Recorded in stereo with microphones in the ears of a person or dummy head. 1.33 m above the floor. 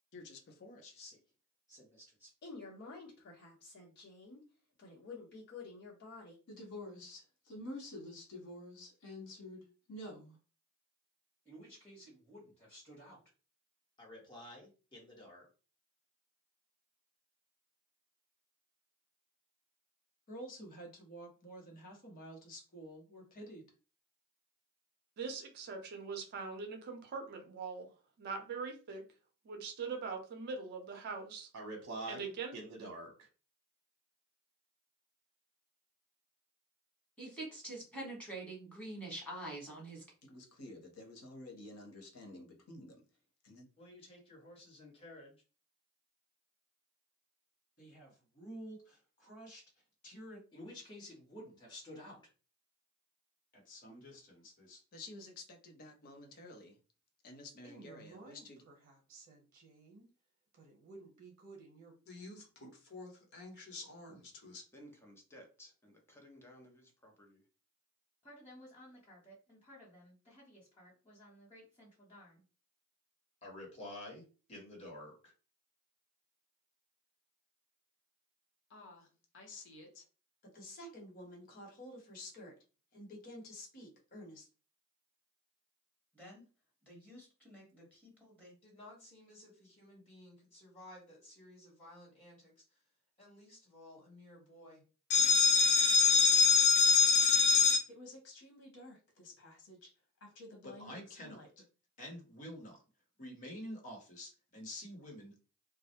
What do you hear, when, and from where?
0.1 s a man speaking: 60° left (ahead or behind), 0.6 m; by 2.3 s 15° left (ahead or behind), 1.1 m
2.4 s a woman speaking: 60° left (ahead or behind), 1.0 m
6.5 s a woman speaking: 85° left, 1.2 m
11.4 s a man speaking: 10° left (ahead or behind), 1.1 m
14.0 s a man speaking: 30° left (ahead or behind), 1.2 m
20.3 s a woman speaking: 50° left (ahead or behind), 0.9 m
25.2 s a woman speaking: 55° right (ahead or behind), 0.6 m
31.5 s a man speaking: 80° right, 0.8 m
37.2 s a woman speaking: 10° left (ahead or behind), 1.3 m
40.2 s a man speaking: 80° left, 0.9 m
43.8 s a man speaking: 35° left (ahead or behind), 1.3 m
47.8 s a man speaking: 50° left (ahead or behind), 1.3 m
50.5 s a man speaking: 25° left (ahead or behind), 1.0 m
53.5 s a man speaking: 50° left (ahead or behind), 1.1 m
54.9 s a man speaking: 55° left (ahead or behind), 0.7 m
57.6 s a woman speaking: 55° right (ahead or behind), 0.9 m
62.0 s a man speaking: 65° left (ahead or behind), 1.1 m
64.7 s a man speaking: 15° left (ahead or behind), 0.7 m
68.2 s a woman speaking: 30° left (ahead or behind), 1.1 m
73.4 s a man speaking: 40° left (ahead or behind), 1.2 m
78.7 s a woman speaking: 75° left (ahead or behind), 1.0 m
80.4 s a woman speaking: 55° left (ahead or behind), 1.2 m
86.1 s a man speaking: 15° left (ahead or behind), 1.2 m
88.6 s a woman speaking: 35° left (ahead or behind), 1.3 m
95.1 s a bell: 55° left (ahead or behind), 0.6 m
97.9 s a woman speaking: 65° left (ahead or behind), 0.9 m
100.6 s a man speaking: 50° left (ahead or behind), 1.2 m